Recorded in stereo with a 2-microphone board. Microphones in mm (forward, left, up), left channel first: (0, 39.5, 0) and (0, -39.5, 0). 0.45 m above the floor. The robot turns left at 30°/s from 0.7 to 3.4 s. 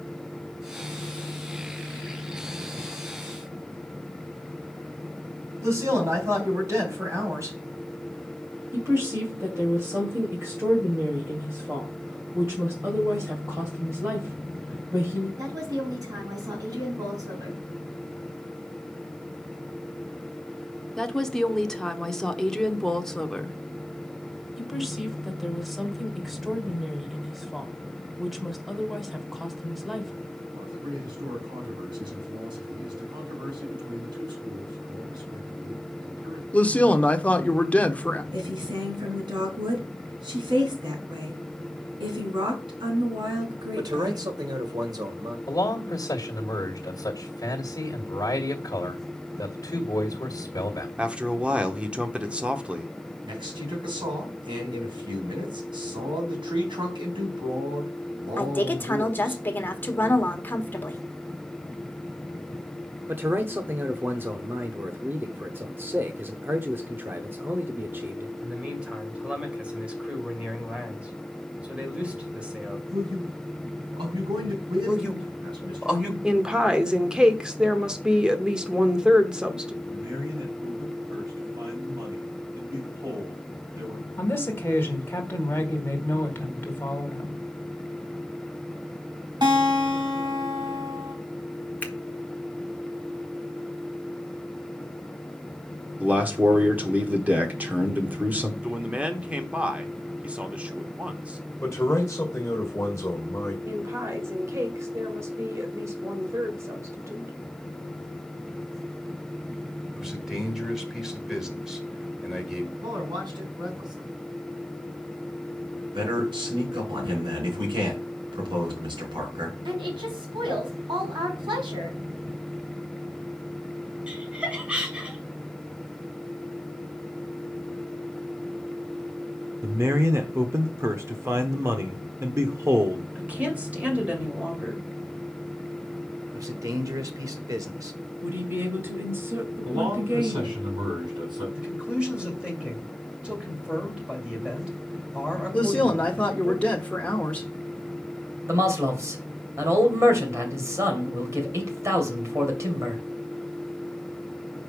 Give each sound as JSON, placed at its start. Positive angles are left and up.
{"t": 5.6, "sound": "a woman speaking", "side_deg": -35, "distance_m": 3.5}
{"t": 8.7, "sound": "a woman speaking", "side_deg": -30, "distance_m": 2.0}
{"t": 15.4, "sound": "a woman speaking", "side_deg": -55, "distance_m": 3.5}
{"t": 21.0, "sound": "a woman speaking", "side_deg": 5, "distance_m": 0.8}
{"t": 24.6, "sound": "a woman speaking", "side_deg": 0, "distance_m": 1.5}
{"t": 30.5, "sound": "a man speaking", "side_deg": -70, "distance_m": 4.5}
{"t": 36.5, "sound": "a woman speaking", "side_deg": 15, "distance_m": 0.7}
{"t": 38.3, "sound": "a woman speaking", "side_deg": -70, "distance_m": 4.0}
{"t": 43.8, "sound": "a man speaking", "side_deg": -55, "distance_m": 1.5}
{"t": 45.5, "sound": "a man speaking", "side_deg": 40, "distance_m": 1.6}
{"t": 51.0, "sound": "a man speaking", "side_deg": -10, "distance_m": 0.8}
{"t": 53.2, "sound": "a man speaking", "side_deg": -70, "distance_m": 3.5}
{"t": 58.4, "sound": "a woman speaking", "side_deg": 25, "distance_m": 1.3}
{"t": 63.1, "sound": "a man speaking", "side_deg": -25, "distance_m": 0.7}
{"t": 68.4, "sound": "a man speaking", "side_deg": -15, "distance_m": 2.0}
{"t": 72.9, "sound": "a man speaking", "side_deg": -65, "distance_m": 3.5}
{"t": 74.8, "sound": "a man speaking", "side_deg": -10, "distance_m": 2.0}
{"t": 76.2, "sound": "a woman speaking", "side_deg": -10, "distance_m": 1.0}
{"t": 79.8, "sound": "a man speaking", "side_deg": -45, "distance_m": 3.0}
{"t": 84.2, "sound": "a woman speaking", "side_deg": 30, "distance_m": 1.6}
{"t": 89.4, "sound": "a guitar", "side_deg": -60, "distance_m": 2.5}
{"t": 91.8, "sound": "a finger snap", "side_deg": 20, "distance_m": 1.1}
{"t": 96.0, "sound": "a man speaking", "side_deg": -20, "distance_m": 1.2}
{"t": 98.6, "sound": "a man speaking", "side_deg": -15, "distance_m": 0.9}
{"t": 101.6, "sound": "a man speaking", "side_deg": 20, "distance_m": 1.9}
{"t": 103.7, "sound": "a woman speaking", "side_deg": -35, "distance_m": 1.8}
{"t": 109.9, "sound": "a man speaking", "side_deg": -5, "distance_m": 1.7}
{"t": 112.8, "sound": "a man speaking", "side_deg": -65, "distance_m": 4.5}
{"t": 115.9, "sound": "a man speaking", "side_deg": -75, "distance_m": 4.0}
{"t": 119.7, "sound": "a woman speaking", "side_deg": -70, "distance_m": 4.0}
{"t": 124.1, "sound": "laughter", "side_deg": -20, "distance_m": 2.0}
{"t": 129.6, "sound": "a man speaking", "side_deg": -35, "distance_m": 0.8}
{"t": 133.2, "sound": "a woman speaking", "side_deg": -20, "distance_m": 2.5}
{"t": 136.3, "sound": "a man speaking", "side_deg": -40, "distance_m": 1.2}
{"t": 138.2, "sound": "a woman speaking", "side_deg": -30, "distance_m": 2.5}
{"t": 139.7, "sound": "a man speaking", "side_deg": -65, "distance_m": 4.5}
{"t": 141.6, "sound": "a man speaking", "side_deg": -10, "distance_m": 2.5}
{"t": 145.5, "sound": "a woman speaking", "side_deg": 15, "distance_m": 1.0}
{"t": 148.5, "sound": "a man speaking", "side_deg": -35, "distance_m": 2.0}